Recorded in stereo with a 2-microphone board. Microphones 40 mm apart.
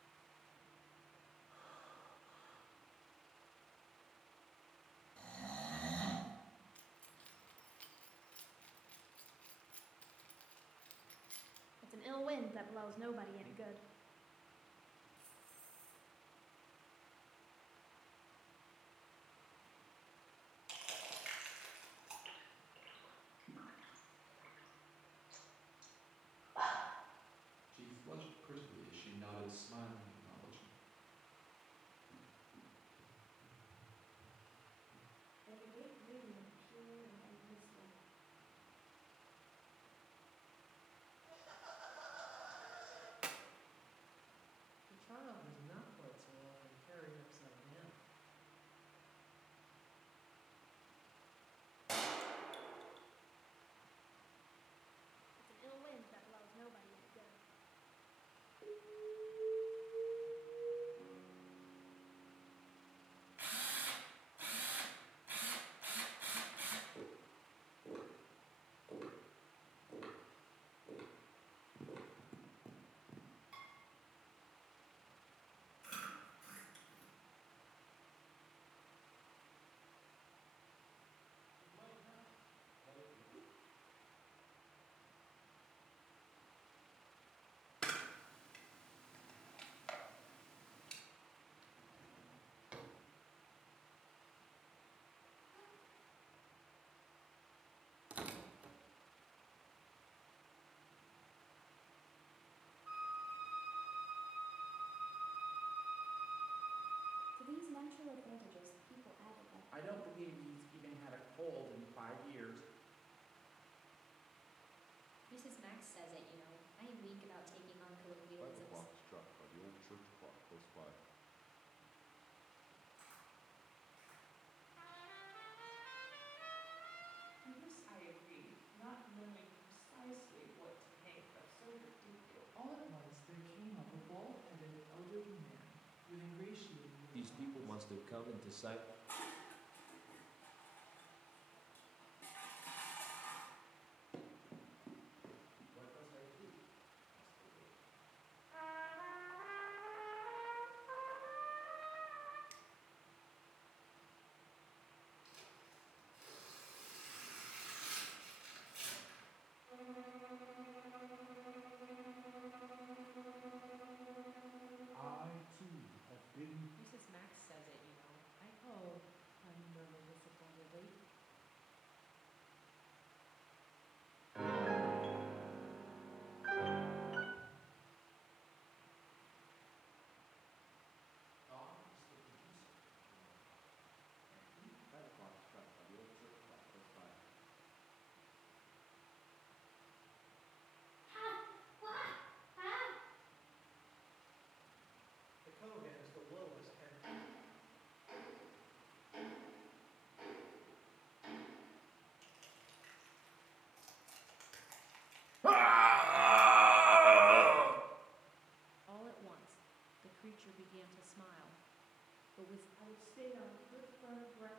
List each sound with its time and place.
1.5 s breathing: 5° right (ahead or behind), 4 m
5.2 s snoring: 30° left (ahead or behind), 0.9 m
6.8 s keys jangling: 40° left (ahead or behind), 0.6 m
11.8 s a woman speaking: 25° right (ahead or behind), 0.6 m
15.2 s keys jangling: 20° left (ahead or behind), 2.5 m
20.7 s crushing: 20° right (ahead or behind), 1.8 m
22.2 s a gasp: 25° right (ahead or behind), 4.5 m
27.7 s a man speaking: 35° right (ahead or behind), 1.7 m
32.1 s a cupboard door: 10° left (ahead or behind), 3 m
35.5 s a woman speaking: 45° right (ahead or behind), 1.9 m
41.2 s laughter: 25° right (ahead or behind), 1.4 m
43.2 s a clap: 25° right (ahead or behind), 0.7 m
44.9 s a woman speaking: 15° right (ahead or behind), 1.4 m
51.9 s a gunshot: 10° left (ahead or behind), 0.9 m
55.4 s a woman speaking: 55° left (ahead or behind), 0.7 m
58.6 s an alarm: 65° right (ahead or behind), 1.3 m
61.0 s a guitar: 5° left (ahead or behind), 2.5 m
63.4 s a drill: 65° right (ahead or behind), 1.8 m
67.0 s tapping: 5° left (ahead or behind), 2 m
71.8 s tapping: 25° right (ahead or behind), 0.7 m
73.5 s dishes clattering: 30° right (ahead or behind), 3.5 m
75.8 s chewing: centre (ahead or behind), 3.5 m
81.6 s a man speaking: centre (ahead or behind), 2.5 m
83.3 s a whoosh: 15° right (ahead or behind), 0.7 m
87.8 s a camera shutter: 20° left (ahead or behind), 0.9 m
91.6 s a drawer: 35° right (ahead or behind), 0.7 m
95.5 s a gasp: 10° left (ahead or behind), 3.5 m
98.1 s tearing paper: 40° right (ahead or behind), 0.8 m
102.9 s a flute: 30° right (ahead or behind), 4 m
107.4 s a woman speaking: 65° right (ahead or behind), 1.3 m
109.7 s a woman speaking: centre (ahead or behind), 1.2 m
115.3 s a woman speaking: 10° left (ahead or behind), 1.3 m
118.4 s a man speaking: 35° left (ahead or behind), 0.7 m
123.0 s a camera shutter: 20° right (ahead or behind), 4 m
124.8 s a trumpet: 45° left (ahead or behind), 1.0 m
127.4 s a woman speaking: 30° left (ahead or behind), 2 m
132.6 s a woman speaking: 20° right (ahead or behind), 1.9 m
137.1 s a man speaking: 20° right (ahead or behind), 0.7 m
138.9 s dishes clattering: 65° left (ahead or behind), 0.9 m
144.1 s running footsteps: 10° left (ahead or behind), 1.1 m; by 145.6 s 25° left (ahead or behind), 2.5 m
145.7 s a man speaking: centre (ahead or behind), 4 m
148.5 s a trumpet: 5° left (ahead or behind), 0.8 m
152.5 s a finger snap: 65° right (ahead or behind), 0.6 m
155.2 s tearing paper: 10° right (ahead or behind), 4 m
159.7 s a violin: 60° right (ahead or behind), 1.2 m
164.9 s a man speaking: 30° right (ahead or behind), 0.7 m
166.8 s a woman speaking: 40° left (ahead or behind), 0.8 m
168.6 s a woman speaking: 45° left (ahead or behind), 0.7 m
174.3 s a piano: 10° right (ahead or behind), 0.9 m
177.3 s an explosion: 55° left (ahead or behind), 1.3 m
181.5 s a man speaking: 10° left (ahead or behind), 3.5 m
184.9 s a man speaking: 45° left (ahead or behind), 1.0 m
191.1 s a scream: 10° right (ahead or behind), 3 m
195.4 s a man speaking: 10° left (ahead or behind), 3 m
197.0 s ticking: 10° right (ahead or behind), 2 m
202.2 s crushing: centre (ahead or behind), 1.5 m
205.4 s a scream: 35° right (ahead or behind), 0.7 m
208.9 s a woman speaking: 10° right (ahead or behind), 0.6 m
212.8 s a woman speaking: 25° left (ahead or behind), 1.7 m